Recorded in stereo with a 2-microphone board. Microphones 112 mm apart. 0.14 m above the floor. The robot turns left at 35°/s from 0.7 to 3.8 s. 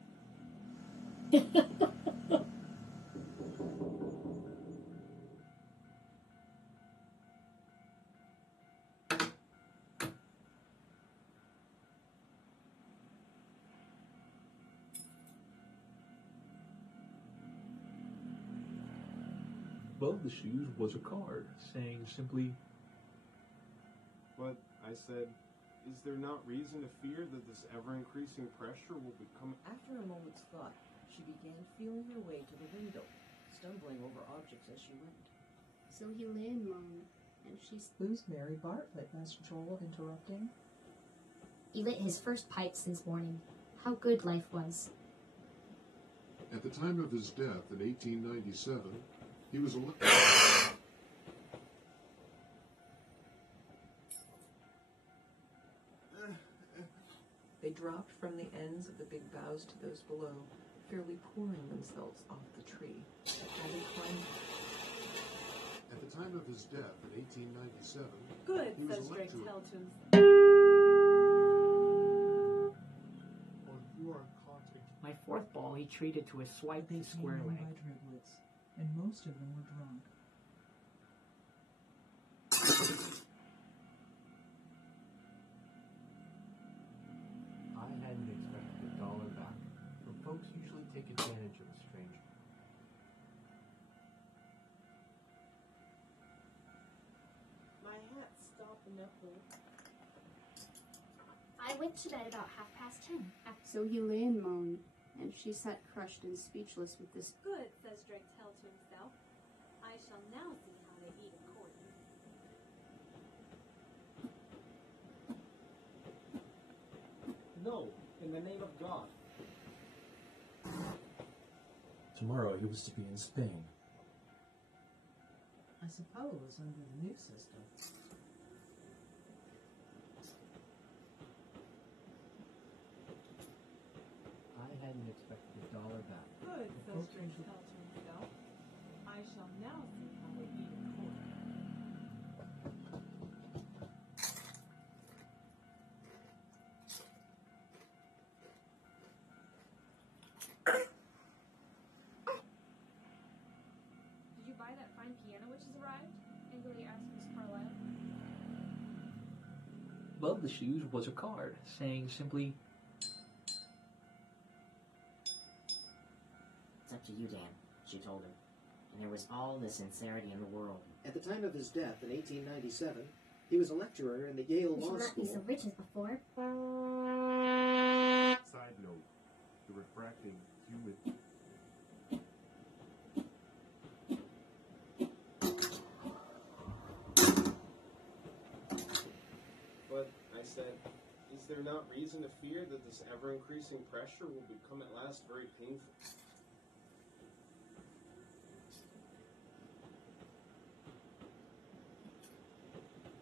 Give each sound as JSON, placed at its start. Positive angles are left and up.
{"t": 1.3, "sound": "a giggle", "side_deg": 55, "distance_m": 1.1}
{"t": 3.1, "sound": "knocking", "side_deg": 15, "distance_m": 1.0}
{"t": 9.1, "sound": "a cupboard door", "side_deg": 5, "distance_m": 0.6}
{"t": 14.9, "sound": "keys jangling", "side_deg": -10, "distance_m": 0.8}
{"t": 20.0, "sound": "a man speaking", "side_deg": -15, "distance_m": 1.9}
{"t": 24.4, "sound": "a man speaking", "side_deg": -15, "distance_m": 1.2}
{"t": 29.6, "sound": "a woman speaking", "side_deg": 20, "distance_m": 1.6}
{"t": 35.9, "sound": "a woman speaking", "side_deg": 0, "distance_m": 2.5}
{"t": 38.0, "sound": "a woman speaking", "side_deg": 35, "distance_m": 1.6}
{"t": 41.7, "sound": "a woman speaking", "side_deg": -25, "distance_m": 1.3}
{"t": 46.5, "sound": "a man speaking", "side_deg": 15, "distance_m": 1.3}
{"t": 50.0, "sound": "breathing", "side_deg": -5, "distance_m": 0.6}
{"t": 54.1, "sound": "keys jangling", "side_deg": -55, "distance_m": 1.8}
{"t": 56.1, "sound": "crying", "side_deg": 30, "distance_m": 1.8}
{"t": 57.6, "sound": "a woman speaking", "side_deg": -5, "distance_m": 1.7}
{"t": 63.3, "sound": "a blender", "side_deg": 55, "distance_m": 2.5}
{"t": 65.9, "sound": "a man speaking", "side_deg": -25, "distance_m": 1.3}
{"t": 68.5, "sound": "a woman speaking", "side_deg": 15, "distance_m": 2.0}
{"t": 70.1, "sound": "a guitar", "side_deg": 5, "distance_m": 0.5}
{"t": 73.7, "sound": "a man speaking", "side_deg": 35, "distance_m": 2.0}
{"t": 75.0, "sound": "a man speaking", "side_deg": 15, "distance_m": 1.1}
{"t": 76.8, "sound": "a woman speaking", "side_deg": 10, "distance_m": 2.5}
{"t": 82.5, "sound": "breaking glass", "side_deg": 25, "distance_m": 0.6}
{"t": 87.7, "sound": "a man speaking", "side_deg": -20, "distance_m": 1.7}
{"t": 91.2, "sound": "a snare drum", "side_deg": 0, "distance_m": 1.1}
{"t": 97.8, "sound": "a woman speaking", "side_deg": 55, "distance_m": 2.0}
{"t": 99.5, "sound": "crushing", "side_deg": 25, "distance_m": 1.5}
{"t": 101.6, "sound": "a woman speaking", "side_deg": 15, "distance_m": 1.9}
{"t": 103.7, "sound": "a woman speaking", "side_deg": -15, "distance_m": 1.1}
{"t": 107.4, "sound": "a woman speaking", "side_deg": 25, "distance_m": 1.9}
{"t": 114.2, "sound": "a whoosh", "side_deg": -25, "distance_m": 0.9}
{"t": 117.5, "sound": "a man speaking", "side_deg": 30, "distance_m": 1.4}
{"t": 120.7, "sound": "a sliding door", "side_deg": 25, "distance_m": 0.7}
{"t": 122.2, "sound": "a man speaking", "side_deg": -35, "distance_m": 1.4}
{"t": 125.8, "sound": "a woman speaking", "side_deg": -20, "distance_m": 1.4}
{"t": 127.8, "sound": "chewing", "side_deg": -30, "distance_m": 1.4}
{"t": 134.5, "sound": "a man speaking", "side_deg": 45, "distance_m": 2.0}
{"t": 136.4, "sound": "a woman speaking", "side_deg": -15, "distance_m": 1.2}
{"t": 142.4, "sound": "footsteps", "side_deg": 5, "distance_m": 1.4}
{"t": 144.2, "sound": "chewing", "side_deg": -15, "distance_m": 1.0}
{"t": 150.7, "sound": "a baby crying", "side_deg": -25, "distance_m": 0.6}
{"t": 154.4, "sound": "a woman speaking", "side_deg": -15, "distance_m": 1.7}
{"t": 160.2, "sound": "a man speaking", "side_deg": 10, "distance_m": 1.2}
{"t": 163.0, "sound": "tapping", "side_deg": -55, "distance_m": 0.9}
{"t": 166.9, "sound": "a man speaking", "side_deg": 35, "distance_m": 1.9}
{"t": 171.0, "sound": "a man speaking", "side_deg": 20, "distance_m": 1.6}
{"t": 174.8, "sound": "a woman speaking", "side_deg": 25, "distance_m": 2.0}
{"t": 176.4, "sound": "a trumpet", "side_deg": -60, "distance_m": 0.9}
{"t": 178.4, "sound": "a man speaking", "side_deg": 25, "distance_m": 1.1}
{"t": 181.1, "sound": "a whoosh", "side_deg": -75, "distance_m": 0.8}
{"t": 185.4, "sound": "a door slam", "side_deg": 50, "distance_m": 1.7}
{"t": 189.9, "sound": "a man speaking", "side_deg": -30, "distance_m": 1.8}
{"t": 196.0, "sound": "chewing", "side_deg": 15, "distance_m": 2.0}